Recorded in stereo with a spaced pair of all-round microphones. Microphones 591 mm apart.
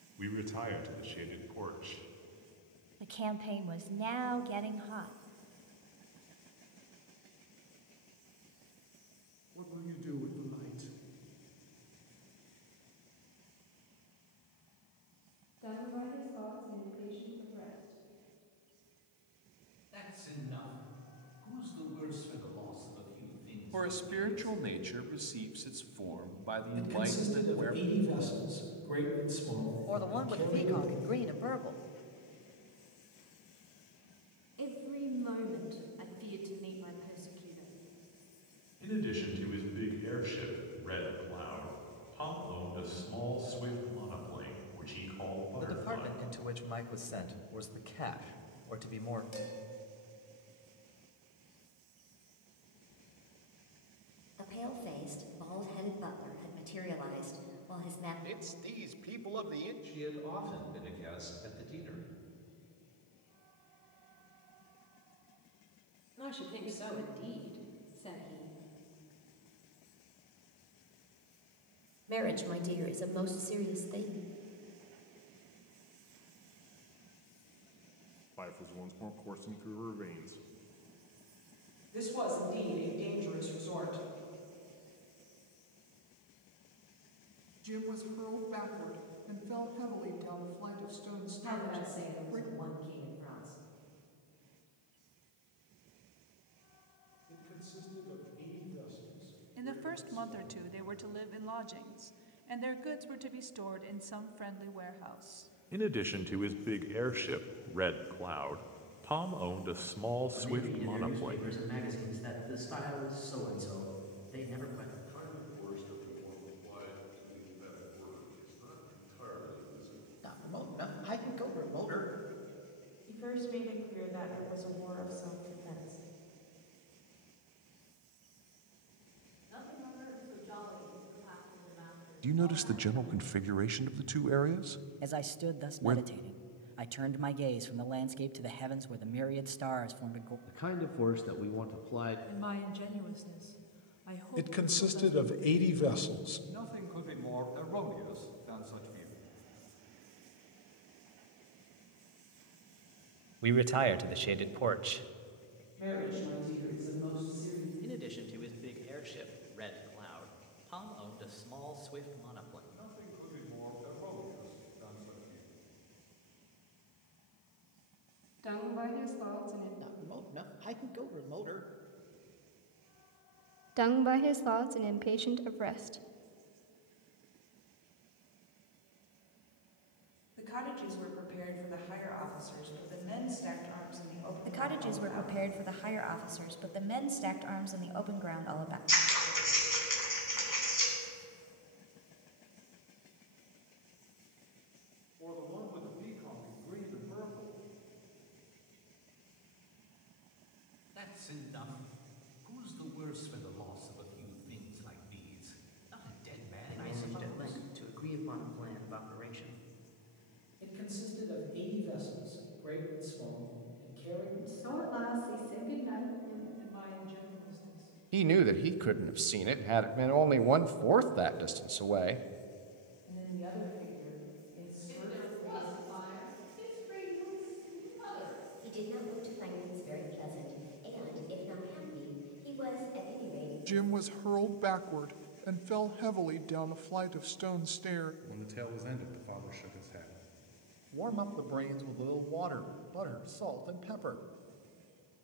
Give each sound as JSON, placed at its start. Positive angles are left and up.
{"t": 0.2, "sound": "a man speaking", "side_deg": -40, "distance_m": 1.3}
{"t": 3.0, "sound": "a woman speaking", "side_deg": -50, "distance_m": 0.7}
{"t": 9.6, "sound": "a man speaking", "side_deg": -20, "distance_m": 1.9}
{"t": 15.6, "sound": "a woman speaking", "side_deg": 55, "distance_m": 2.5}
{"t": 19.9, "sound": "a man speaking", "side_deg": 90, "distance_m": 5.0}
{"t": 23.7, "sound": "a man speaking", "side_deg": -45, "distance_m": 1.0}
{"t": 26.8, "sound": "a man speaking", "side_deg": -40, "distance_m": 3.5}
{"t": 29.9, "sound": "a man speaking", "side_deg": 65, "distance_m": 0.9}
{"t": 34.6, "sound": "a woman speaking", "side_deg": -35, "distance_m": 3.0}
{"t": 38.8, "sound": "a man speaking", "side_deg": 25, "distance_m": 4.5}
{"t": 45.6, "sound": "a man speaking", "side_deg": 70, "distance_m": 1.2}
{"t": 49.3, "sound": "dishes clattering", "side_deg": 50, "distance_m": 3.0}
{"t": 54.4, "sound": "a woman speaking", "side_deg": 80, "distance_m": 2.0}
{"t": 58.2, "sound": "a man speaking", "side_deg": -70, "distance_m": 1.0}
{"t": 59.8, "sound": "a man speaking", "side_deg": 20, "distance_m": 4.5}
{"t": 66.2, "sound": "a woman speaking", "side_deg": 10, "distance_m": 3.5}
{"t": 72.1, "sound": "a woman speaking", "side_deg": -85, "distance_m": 1.6}
{"t": 78.4, "sound": "a man speaking", "side_deg": 5, "distance_m": 1.0}
{"t": 81.9, "sound": "a woman speaking", "side_deg": 80, "distance_m": 5.5}
{"t": 87.6, "sound": "a woman speaking", "side_deg": -35, "distance_m": 2.5}
{"t": 91.4, "sound": "a woman speaking", "side_deg": 35, "distance_m": 2.5}
{"t": 97.3, "sound": "a man speaking", "side_deg": 30, "distance_m": 6.5}
{"t": 99.6, "sound": "a woman speaking", "side_deg": -40, "distance_m": 0.7}
{"t": 105.7, "sound": "a man speaking", "side_deg": -5, "distance_m": 0.7}
{"t": 110.3, "sound": "a man speaking", "side_deg": 0, "distance_m": 5.0}
{"t": 115.0, "sound": "a man speaking", "side_deg": 80, "distance_m": 5.0}
{"t": 120.2, "sound": "a man speaking", "side_deg": 65, "distance_m": 2.0}
{"t": 123.1, "sound": "a woman speaking", "side_deg": 5, "distance_m": 5.5}
{"t": 129.5, "sound": "a woman speaking", "side_deg": 50, "distance_m": 6.5}
{"t": 132.2, "sound": "a man speaking", "side_deg": -60, "distance_m": 0.5}
{"t": 135.0, "sound": "a man speaking", "side_deg": -55, "distance_m": 0.5}
{"t": 140.5, "sound": "a man speaking", "side_deg": 30, "distance_m": 0.5}
{"t": 142.3, "sound": "a woman speaking", "side_deg": 30, "distance_m": 1.3}
{"t": 144.4, "sound": "a man speaking", "side_deg": 80, "distance_m": 0.8}
{"t": 146.5, "sound": "a man speaking", "side_deg": -40, "distance_m": 1.7}
{"t": 153.4, "sound": "a man speaking", "side_deg": -60, "distance_m": 0.7}
{"t": 155.8, "sound": "a woman speaking", "side_deg": 60, "distance_m": 3.5}
{"t": 157.8, "sound": "a man speaking", "side_deg": 0, "distance_m": 2.0}
{"t": 162.7, "sound": "a man speaking", "side_deg": -40, "distance_m": 3.0}
{"t": 168.4, "sound": "a woman speaking", "side_deg": -40, "distance_m": 3.0}
{"t": 169.8, "sound": "a man speaking", "side_deg": -10, "distance_m": 1.0}
{"t": 173.8, "sound": "a woman speaking", "side_deg": -55, "distance_m": 0.6}
{"t": 180.4, "sound": "a woman speaking", "side_deg": 45, "distance_m": 3.5}
{"t": 184.4, "sound": "a woman speaking", "side_deg": -50, "distance_m": 1.1}
{"t": 188.9, "sound": "scissors", "side_deg": 30, "distance_m": 3.0}
{"t": 195.2, "sound": "a man speaking", "side_deg": 30, "distance_m": 4.5}
{"t": 200.9, "sound": "a man speaking", "side_deg": -50, "distance_m": 2.5}
{"t": 206.7, "sound": "a man speaking", "side_deg": 75, "distance_m": 1.9}
{"t": 210.6, "sound": "a man speaking", "side_deg": 75, "distance_m": 4.5}
{"t": 214.4, "sound": "a woman speaking", "side_deg": 30, "distance_m": 4.0}
{"t": 216.6, "sound": "a woman speaking", "side_deg": 85, "distance_m": 5.5}
{"t": 218.1, "sound": "a man speaking", "side_deg": -60, "distance_m": 0.6}
{"t": 223.1, "sound": "a woman speaking", "side_deg": 85, "distance_m": 3.0}
{"t": 224.9, "sound": "a woman speaking", "side_deg": 45, "distance_m": 7.0}
{"t": 228.6, "sound": "a woman speaking", "side_deg": 60, "distance_m": 6.0}
{"t": 233.7, "sound": "a woman speaking", "side_deg": -55, "distance_m": 0.5}
{"t": 238.2, "sound": "a man speaking", "side_deg": -15, "distance_m": 1.2}
{"t": 240.9, "sound": "a man speaking", "side_deg": -60, "distance_m": 0.9}